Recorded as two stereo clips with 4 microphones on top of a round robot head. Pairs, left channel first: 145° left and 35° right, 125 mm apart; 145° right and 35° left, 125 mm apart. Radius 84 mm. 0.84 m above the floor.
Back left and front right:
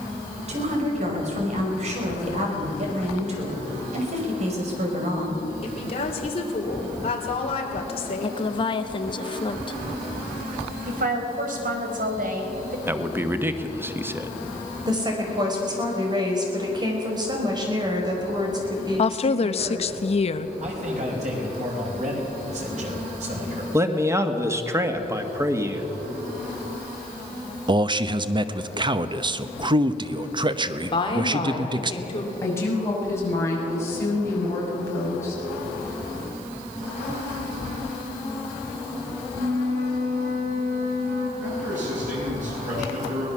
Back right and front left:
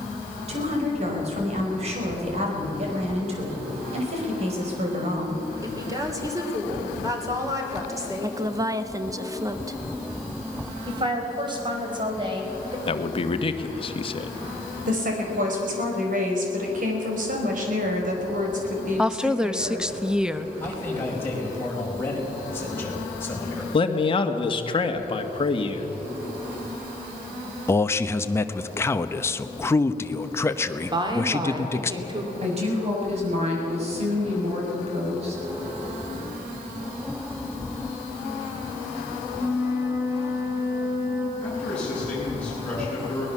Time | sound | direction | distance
0.5 | a woman speaking | straight ahead | 5.5 m
5.6 | a woman speaking | 100° left | 3 m
8.2 | a woman speaking | 95° left | 1.3 m
10.9 | a woman speaking | 20° right | 4.5 m
12.9 | a man speaking | 105° right | 1.5 m
14.9 | a woman speaking | 25° left | 5 m
19.0 | a woman speaking | 120° left | 1.0 m
20.6 | a man speaking | 70° right | 5.5 m
23.7 | a man speaking | 100° right | 1.9 m
27.7 | a man speaking | 80° right | 1.1 m
30.9 | a woman speaking | 90° left | 2.5 m
32.4 | a woman speaking | 75° left | 7 m
39.4 | a flute | 35° right | 3.5 m
41.4 | a man speaking | 60° right | 8.5 m